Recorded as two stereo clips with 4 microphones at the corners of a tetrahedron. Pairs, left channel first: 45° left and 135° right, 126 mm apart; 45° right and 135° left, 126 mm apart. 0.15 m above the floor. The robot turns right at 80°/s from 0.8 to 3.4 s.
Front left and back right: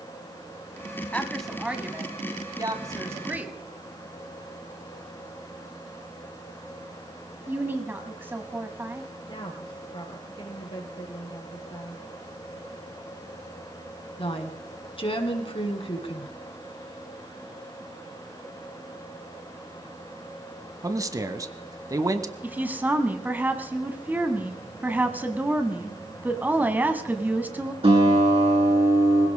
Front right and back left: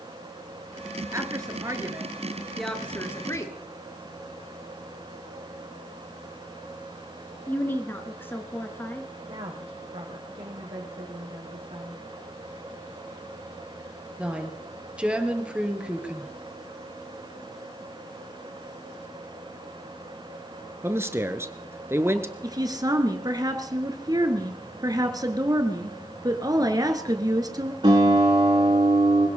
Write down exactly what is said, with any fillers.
After some argument, the officers agreed. You need not look so horrified. Now, Robert, getting the bed pudding down the side. Nine. German Prunkuchen. From the stairs, they went. If you saw me, perhaps you would fear me, perhaps adore me, but all I ask of you is to look.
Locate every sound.
1.1 s a woman speaking: 110° left, 1.8 m; by 3.5 s 70° right, 1.8 m
7.5 s a woman speaking: 85° right, 1.5 m
9.3 s a woman speaking: 95° left, 4 m
14.2 s a woman speaking: 55° left, 2 m
20.8 s a man speaking: 170° right, 1.2 m
22.4 s a woman speaking: 160° left, 1.5 m
27.8 s a guitar: 175° right, 7.5 m